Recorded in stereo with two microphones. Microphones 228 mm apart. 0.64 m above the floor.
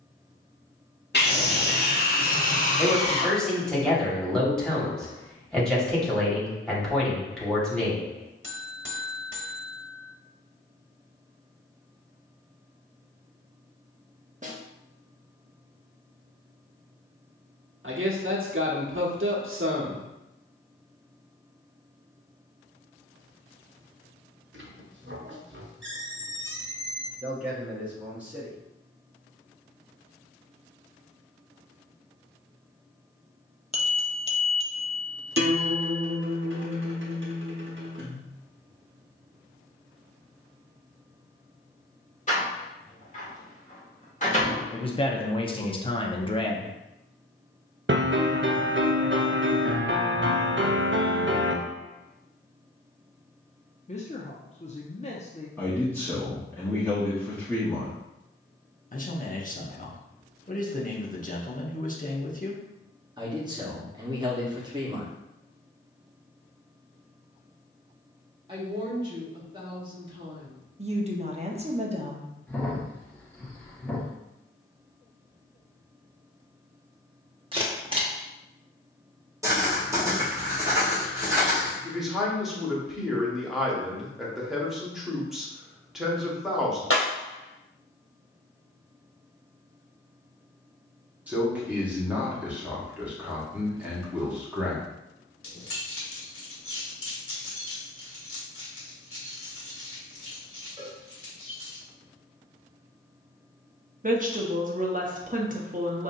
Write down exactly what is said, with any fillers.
They were conversing together in low tones, and gesticulating and pointing towards me. I guess that's got 'em puffed up some. They'll get him in his home city. It was better than wasting his time in dread. Mister Holmes was immensely... I did so, and we held it for three months. I shall manage somehow. What is the name of the gentleman who was staying with you? I did so, and we held it for three months. I warned you a thousand times. You do not answer, madame. If His Highness would appear in the island at the head of some troops, tens of thousands. Silk is not as soft as cotton and will scrap. Vegetables were less plentiful and less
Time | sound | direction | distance
1.1 | a scream | 50° left (ahead or behind) | 1.4 m
2.8 | a man speaking | 5° left (ahead or behind) | 1.7 m
8.4 | a buzzer | 60° right (ahead or behind) | 1.0 m
14.4 | a snare drum | 35° right (ahead or behind) | 0.7 m
17.8 | a man speaking | 65° right (ahead or behind) | 1.0 m
24.5 | a squeak | 55° right (ahead or behind) | 0.8 m
27.2 | a man speaking | 5° right (ahead or behind) | 0.8 m
33.7 | a bell | 25° left (ahead or behind) | 0.7 m
35.4 | a guitar | 60° right (ahead or behind) | 1.0 m
42.3 | a door slam | 35° left (ahead or behind) | 1.5 m
44.7 | a man speaking | 25° left (ahead or behind) | 0.6 m
47.9 | a piano | 60° right (ahead or behind) | 0.5 m
53.9 | a woman speaking | 30° left (ahead or behind) | 0.6 m
55.6 | a man speaking | 10° left (ahead or behind) | 0.8 m
58.9 | a man speaking | 35° left (ahead or behind) | 0.9 m
63.2 | a man speaking | 20° right (ahead or behind) | 1.1 m
68.5 | a woman speaking | 20° right (ahead or behind) | 1.2 m
70.8 | a woman speaking | 30° right (ahead or behind) | 0.7 m
72.5 | a crack | 10° left (ahead or behind) | 1.3 m
77.5 | a camera shutter | 25° right (ahead or behind) | 1.2 m
79.4 | writing | 15° right (ahead or behind) | 1.4 m
81.8 | a man speaking | centre (ahead or behind) | 1.1 m
86.9 | breaking glass | 65° left (ahead or behind) | 2 m
91.3 | a man speaking | 5° right (ahead or behind) | 1.3 m
95.4 | keys jangling | 70° left (ahead or behind) | 1.4 m
100.8 | a cowbell | 15° right (ahead or behind) | 1.3 m
104.0 | a woman speaking | 35° right (ahead or behind) | 0.7 m